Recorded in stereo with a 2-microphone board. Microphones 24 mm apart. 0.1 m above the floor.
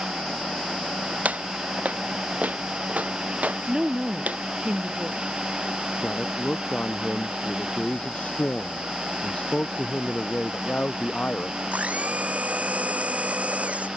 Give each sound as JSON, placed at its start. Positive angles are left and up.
{"t": 1.2, "sound": "footsteps", "side_deg": -75}
{"t": 3.7, "sound": "a woman speaking", "side_deg": -35}
{"t": 6.0, "sound": "a man speaking", "side_deg": 55}
{"t": 11.7, "sound": "a blender", "side_deg": -65}